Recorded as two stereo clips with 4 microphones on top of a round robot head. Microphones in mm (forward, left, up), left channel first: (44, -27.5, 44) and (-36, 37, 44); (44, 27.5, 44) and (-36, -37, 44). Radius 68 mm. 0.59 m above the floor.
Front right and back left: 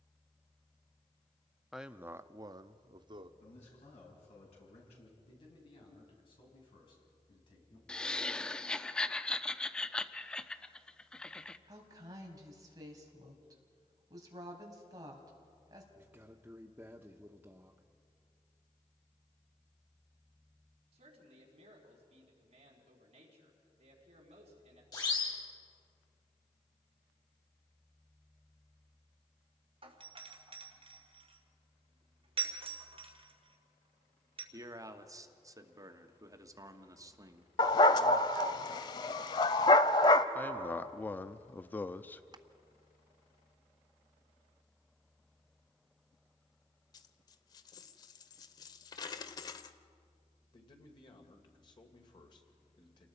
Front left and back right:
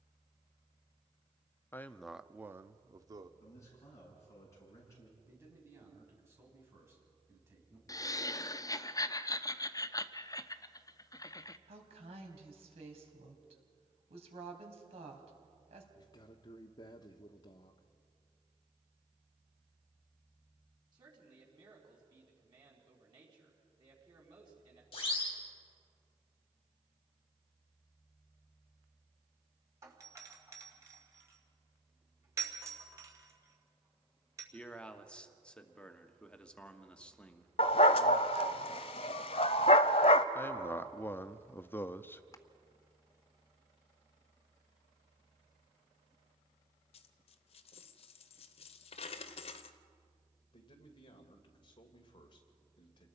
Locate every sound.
1.7 s a man speaking: 55° left, 0.6 m; by 3.3 s 175° left, 1.2 m
3.4 s a man speaking: 20° right, 6.5 m
5.2 s a man speaking: 80° right, 5 m
7.9 s laughter: 40° left, 0.9 m
11.7 s a woman speaking: 160° right, 3.5 m
15.9 s a man speaking: 75° left, 1.0 m
20.9 s a man speaking: 170° left, 5 m
24.9 s a siren: 10° left, 4.5 m
29.8 s a doorbell: 160° left, 2.5 m
34.5 s a man speaking: 110° left, 1.3 m
37.6 s a dog barking: 10° left, 0.6 m
40.4 s a man speaking: 10° left, 0.7 m
42.3 s crushing: 100° left, 0.9 m
46.9 s a dropped coin: 15° left, 0.8 m
50.5 s a man speaking: straight ahead, 2.5 m